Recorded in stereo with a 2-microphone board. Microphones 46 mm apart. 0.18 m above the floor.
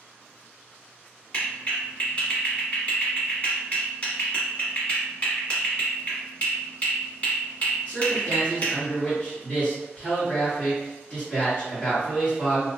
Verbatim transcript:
Circumstances under which this telegraphic dispatch about Phileas Fogg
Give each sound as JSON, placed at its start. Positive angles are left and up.
{"t": 1.3, "sound": "a clap", "side_deg": 30, "distance_m": 1.0}
{"t": 7.9, "sound": "a man speaking", "side_deg": 25, "distance_m": 1.7}